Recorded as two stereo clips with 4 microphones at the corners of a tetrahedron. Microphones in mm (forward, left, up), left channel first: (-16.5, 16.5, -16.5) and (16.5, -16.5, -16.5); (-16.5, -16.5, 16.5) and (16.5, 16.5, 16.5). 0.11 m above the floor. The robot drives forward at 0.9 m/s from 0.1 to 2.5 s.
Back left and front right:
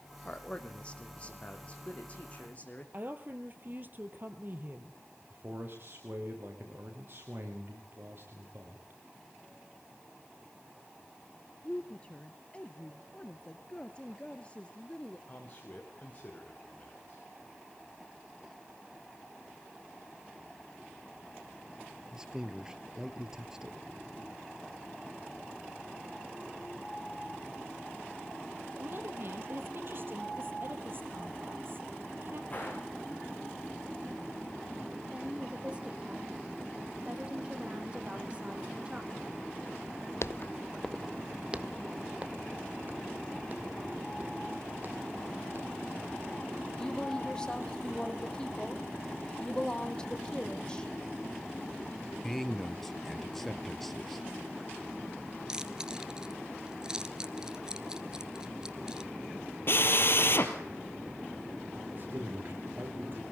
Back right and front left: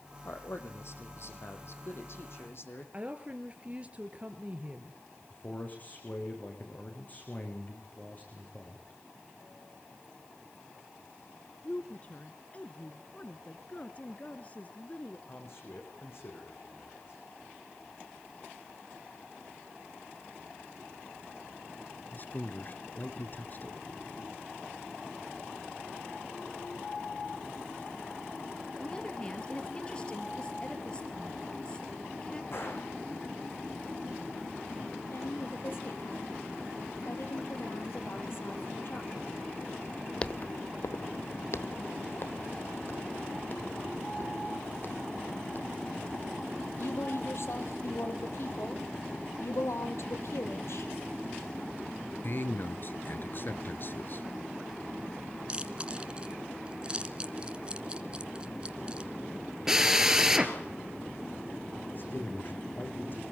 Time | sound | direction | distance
0.2 | a man speaking | 160° right | 4 m
2.9 | a woman speaking | 10° right | 3 m
5.3 | a man speaking | 85° right | 9 m
11.6 | a woman speaking | 175° right | 1.4 m
15.3 | a man speaking | 165° right | 8.5 m
22.1 | a man speaking | 115° right | 2 m
28.8 | a woman speaking | 70° right | 3 m
32.5 | a gunshot | 170° right | 9 m
35.1 | a woman speaking | 110° right | 4.5 m
40.2 | footsteps | 155° left | 0.7 m
46.8 | a woman speaking | 155° right | 4 m
52.2 | a man speaking | 140° right | 2.5 m
55.5 | chewing | 10° left | 1.8 m
59.7 | a drill | 120° left | 2.5 m
61.9 | a man speaking | 90° right | 7.5 m